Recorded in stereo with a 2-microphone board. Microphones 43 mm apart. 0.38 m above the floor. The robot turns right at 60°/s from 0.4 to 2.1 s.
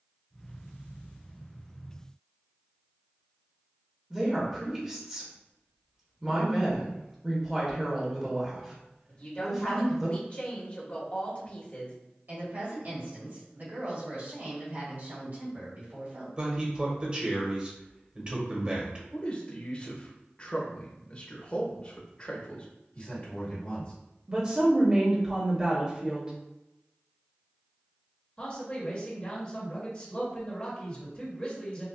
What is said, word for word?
They are priests. My men, replied Harold with a laugh. If you don't have a The complete change, you'll go all to pieces. In the present instance, the girls were ashamed of having shown temper before Philip. But he plucked the cherries and took them back. What is the use of troubling Mister Holmes with trifles? He set to work at once. But some remained upon the battlefield. Possibly racing down some rugged slope in the Rockies with two grizzlies and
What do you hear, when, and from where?
4.1 s a woman speaking: 10° right (ahead or behind), 1.3 m
9.1 s a woman speaking: 35° left (ahead or behind), 1.4 m
12.3 s a woman speaking: 50° right (ahead or behind), 1.9 m
16.4 s a man speaking: 25° right (ahead or behind), 1.2 m
19.1 s a man speaking: 30° left (ahead or behind), 0.9 m
22.9 s a man speaking: 40° left (ahead or behind), 1.9 m
24.3 s a woman speaking: 20° right (ahead or behind), 0.9 m
28.4 s a man speaking: 30° left (ahead or behind), 1.5 m